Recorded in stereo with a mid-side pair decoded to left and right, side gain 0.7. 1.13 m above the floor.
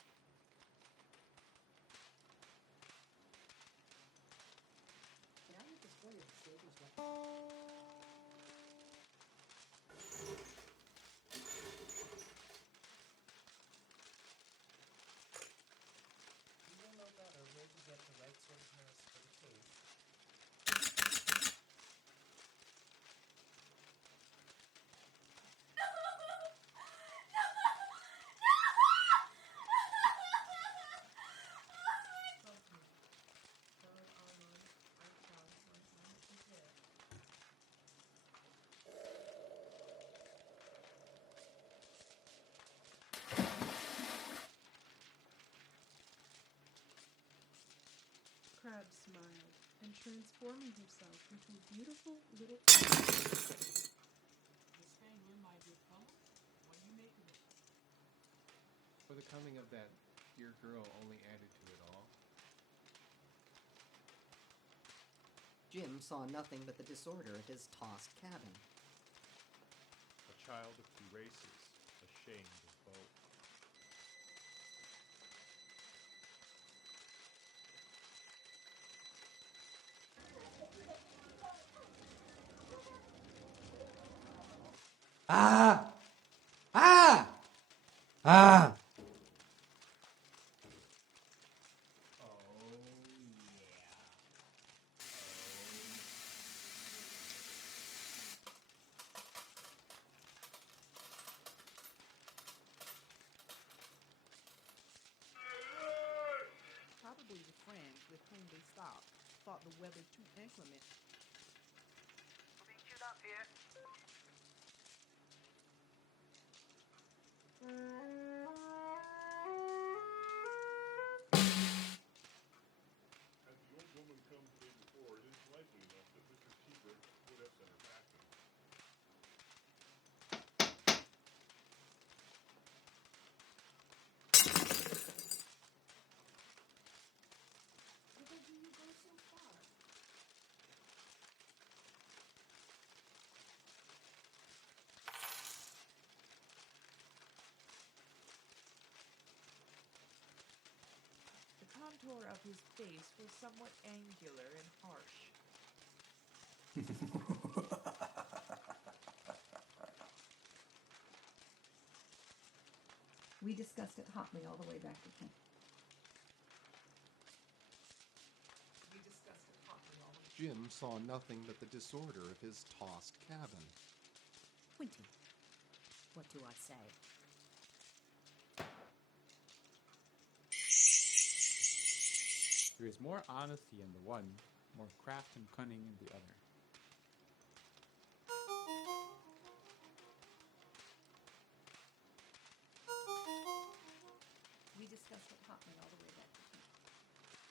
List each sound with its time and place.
5.5 s a man speaking: 50° right, 2 m
7.0 s a guitar: 65° left, 0.6 m
9.9 s dishes clattering: 30° right, 2.5 m
15.3 s a camera shutter: 35° right, 3.5 m
16.7 s a woman speaking: 20° right, 2.5 m
20.7 s a camera shutter: 20° left, 0.8 m
25.8 s a scream: 50° right, 5.5 m
32.4 s a woman speaking: 55° right, 5.5 m
37.1 s a thud: 65° left, 3.5 m
38.9 s an explosion: 55° right, 5.5 m
43.1 s a splash: 40° left, 1.4 m
48.6 s a woman speaking: straight ahead, 1.5 m
52.7 s breaking glass: 50° right, 0.6 m
54.7 s a woman speaking: 50° right, 5 m
59.1 s a man speaking: 65° right, 1.0 m
65.7 s a man speaking: 5° right, 1.3 m
70.3 s a man speaking: 25° left, 0.9 m
73.8 s a violin: 20° right, 1.4 m
80.2 s laughter: 55° right, 1.4 m
85.3 s a scream: 50° right, 0.7 m
89.0 s tapping: 35° left, 1.3 m
92.2 s a man speaking: 50° right, 5 m
95.0 s frying: 45° left, 1.4 m
98.5 s a dropped coin: 20° right, 2 m
105.3 s singing: 60° left, 3 m
107.0 s a woman speaking: 35° left, 0.8 m
110.9 s ticking: 70° left, 1.9 m
112.6 s a man speaking: 30° left, 0.9 m
117.6 s a flute: 65° left, 0.9 m
121.3 s a snare drum: 65° left, 0.6 m
123.4 s a man speaking: 55° right, 3.5 m
130.3 s hammering: 25° left, 0.8 m
134.3 s breaking glass: 60° left, 0.8 m
138.2 s a woman speaking: 50° right, 2.5 m
145.1 s a dropped coin: 15° right, 1.5 m
151.6 s a woman speaking: 30° right, 1.1 m
156.8 s laughter: 30° right, 1.2 m
163.4 s a woman speaking: 30° left, 1.2 m
168.9 s a woman speaking: 55° right, 4.5 m
170.4 s a man speaking: 50° right, 0.6 m
174.8 s a woman speaking: straight ahead, 1.0 m
178.6 s a gunshot: 15° left, 0.8 m
180.5 s a drill: straight ahead, 0.8 m
182.8 s a man speaking: 50° left, 0.6 m
188.3 s a ringtone: 65° right, 0.5 m
194.7 s a woman speaking: 60° left, 1.3 m